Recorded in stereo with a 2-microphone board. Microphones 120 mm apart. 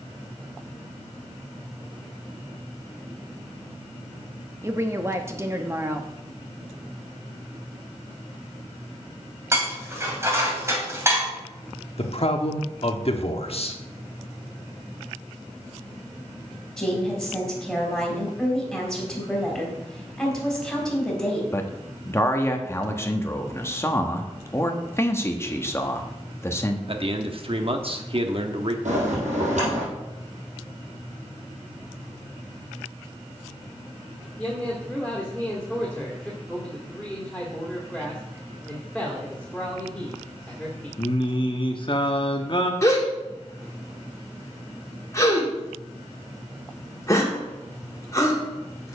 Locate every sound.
4.6 s a woman speaking: 20° right (ahead or behind), 0.9 m
9.5 s dishes clattering: 20° right (ahead or behind), 2.5 m
12.0 s a man speaking: 55° left (ahead or behind), 1.1 m
16.8 s a woman speaking: 5° left (ahead or behind), 3.5 m
21.5 s a man speaking: 20° left (ahead or behind), 1.0 m
26.9 s a man speaking: 50° right (ahead or behind), 1.0 m
28.9 s a bell: 85° right, 4.5 m
34.4 s a man speaking: centre (ahead or behind), 2 m
41.0 s singing: 45° left (ahead or behind), 1.0 m
42.8 s a gasp: 25° left (ahead or behind), 2.0 m